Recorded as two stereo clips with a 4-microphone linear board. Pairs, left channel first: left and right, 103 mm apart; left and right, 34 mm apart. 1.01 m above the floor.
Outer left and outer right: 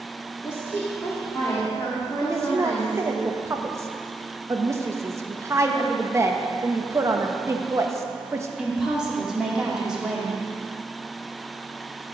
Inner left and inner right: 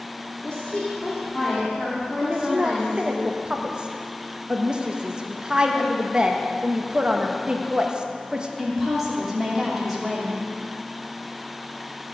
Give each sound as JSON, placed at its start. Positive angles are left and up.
{"t": 0.4, "sound": "a woman speaking", "side_deg": 30, "distance_m": 2.0}
{"t": 2.2, "sound": "a woman speaking", "side_deg": -30, "distance_m": 1.1}
{"t": 8.6, "sound": "a woman speaking", "side_deg": -5, "distance_m": 2.5}